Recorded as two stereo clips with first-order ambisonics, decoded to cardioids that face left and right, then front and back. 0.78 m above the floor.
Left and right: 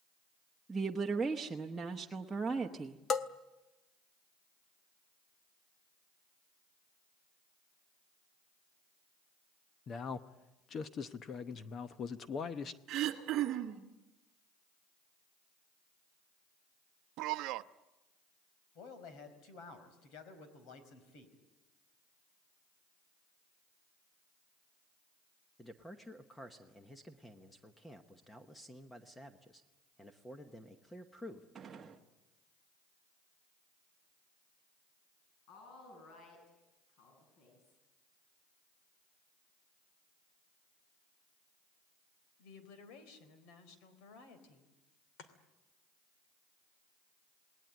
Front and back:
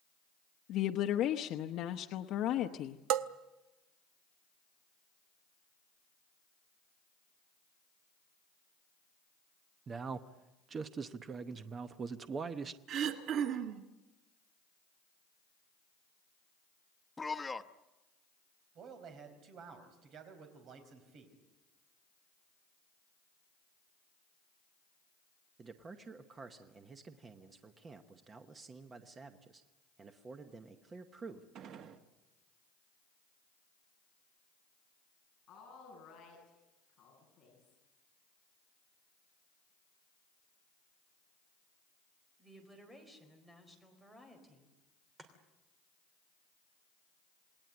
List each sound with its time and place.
0.7 s a woman speaking: 10° right, 0.9 m
3.1 s a bell: 155° left, 0.8 m
9.9 s a man speaking: 130° left, 0.8 m
12.9 s throat clearing: 140° right, 1.6 m
17.2 s a man speaking: 80° right, 0.7 m
18.8 s a man speaking: 130° left, 4.5 m
25.6 s a man speaking: 165° left, 1.0 m
31.6 s a gunshot: 155° right, 1.5 m
35.5 s a woman speaking: 65° left, 9 m
42.4 s a woman speaking: 100° left, 4 m
45.2 s chopping: 105° left, 3 m